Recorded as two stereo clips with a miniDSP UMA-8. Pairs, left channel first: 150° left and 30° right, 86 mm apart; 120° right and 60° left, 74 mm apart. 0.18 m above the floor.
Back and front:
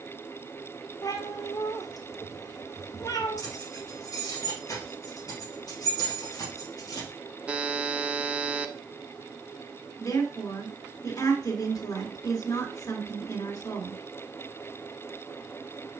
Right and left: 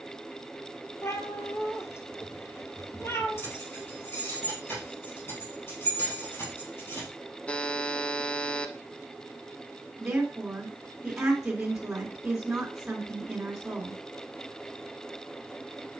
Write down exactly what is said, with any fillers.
Therefore, the active intellect is not something in our soul.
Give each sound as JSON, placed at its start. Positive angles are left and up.
{"t": 1.0, "sound": "a cat meowing", "azimuth_deg": -170, "distance_m": 1.0}
{"t": 3.4, "sound": "keys jangling", "azimuth_deg": -170, "distance_m": 3.5}
{"t": 7.5, "sound": "a buzzer", "azimuth_deg": -80, "distance_m": 0.6}
{"t": 10.0, "sound": "a woman speaking", "azimuth_deg": 140, "distance_m": 2.0}